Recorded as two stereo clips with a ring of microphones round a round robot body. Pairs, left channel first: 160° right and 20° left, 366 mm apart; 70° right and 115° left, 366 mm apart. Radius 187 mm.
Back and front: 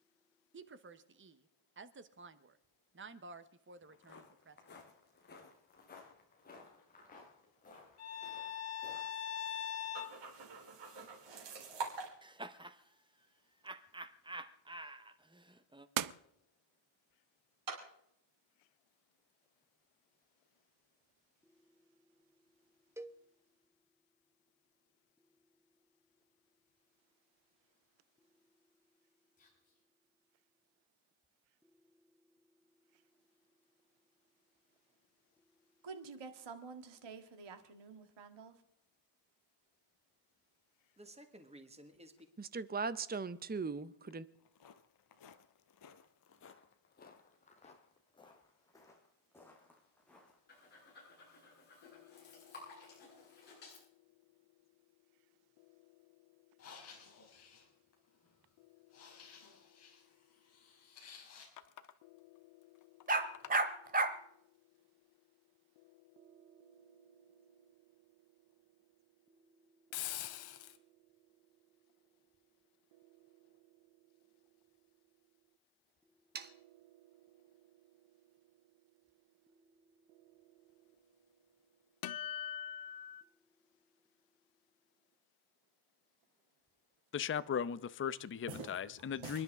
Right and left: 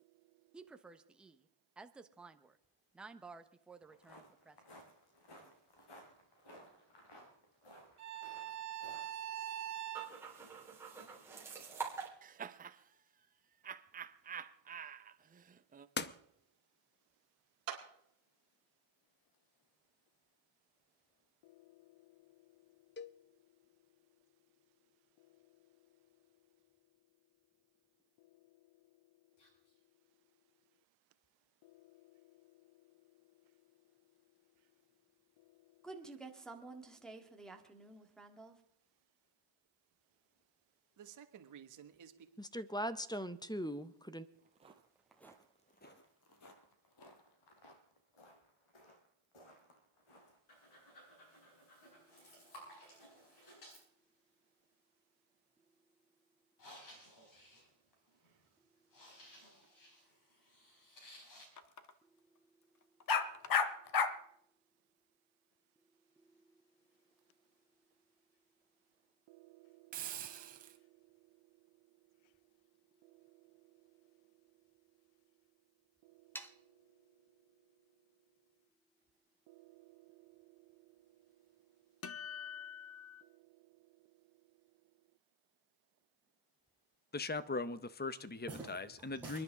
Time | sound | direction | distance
0.5 | a woman speaking | 25° left | 0.8 m
3.8 | footsteps | 100° right | 2.5 m
8.0 | a violin | 155° left | 2.0 m
9.9 | breathing | 30° left | 3.5 m
12.2 | laughter | 80° left | 0.9 m
16.0 | a door slam | 10° right | 0.6 m
17.7 | a clap | 60° left | 4 m
23.0 | a cowbell | 50° right | 0.5 m
29.4 | whispering | 90° right | 9 m
35.8 | a woman speaking | 20° left | 1.8 m
41.0 | a man speaking | 90° left | 1.6 m
42.4 | a woman speaking | straight ahead | 0.5 m
44.4 | footsteps | 175° left | 1.3 m
50.5 | breathing | 95° right | 9.5 m
56.6 | breathing | 105° right | 4 m
61.6 | a running tap | 115° right | 0.9 m
63.1 | a dog barking | 45° right | 0.8 m
69.9 | a hiss | straight behind | 1.1 m
76.3 | sawing | 10° left | 1.0 m
82.0 | a guitar | 120° right | 0.5 m
87.1 | a man speaking | 120° right | 0.6 m
88.5 | footsteps | 25° left | 5 m